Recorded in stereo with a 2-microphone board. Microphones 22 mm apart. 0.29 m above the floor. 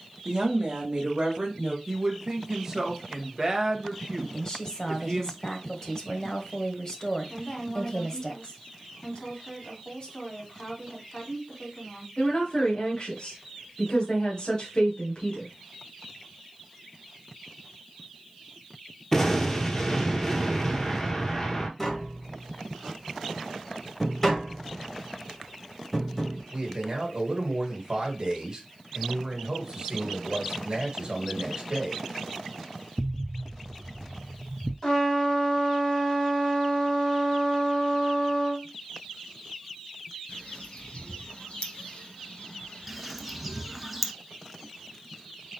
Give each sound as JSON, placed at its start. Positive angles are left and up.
{"t": 0.2, "sound": "a woman speaking", "side_deg": -20, "distance_m": 1.5}
{"t": 1.9, "sound": "a man speaking", "side_deg": -20, "distance_m": 1.1}
{"t": 4.3, "sound": "a woman speaking", "side_deg": 35, "distance_m": 1.2}
{"t": 7.3, "sound": "a woman speaking", "side_deg": 55, "distance_m": 2.5}
{"t": 12.2, "sound": "a woman speaking", "side_deg": 50, "distance_m": 1.4}
{"t": 19.1, "sound": "an explosion", "side_deg": 20, "distance_m": 1.2}
{"t": 21.8, "sound": "tapping", "side_deg": 15, "distance_m": 1.4}
{"t": 26.5, "sound": "a man speaking", "side_deg": -35, "distance_m": 1.6}
{"t": 33.0, "sound": "an explosion", "side_deg": 70, "distance_m": 1.2}
{"t": 34.8, "sound": "a trumpet", "side_deg": 30, "distance_m": 2.5}
{"t": 40.3, "sound": "a bird", "side_deg": 65, "distance_m": 1.4}
{"t": 42.9, "sound": "a bird", "side_deg": 0, "distance_m": 0.9}